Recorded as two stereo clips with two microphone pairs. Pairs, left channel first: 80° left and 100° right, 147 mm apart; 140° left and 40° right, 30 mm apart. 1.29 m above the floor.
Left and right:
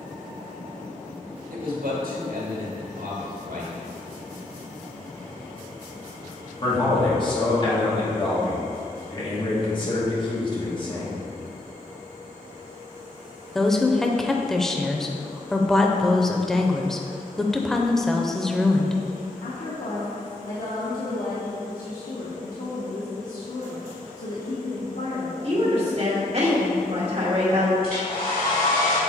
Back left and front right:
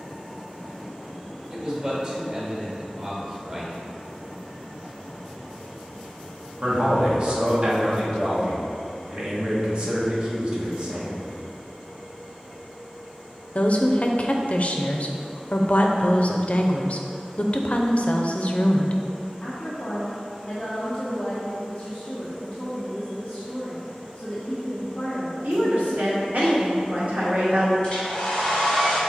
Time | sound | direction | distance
1.5 | a man speaking | 95° right | 1.8 m
6.6 | a man speaking | 20° left | 1.9 m
13.6 | a woman speaking | 165° left | 0.6 m
19.4 | a woman speaking | 75° left | 1.2 m
25.4 | a woman speaking | 55° right | 2 m
27.8 | a hair dryer | 80° left | 2 m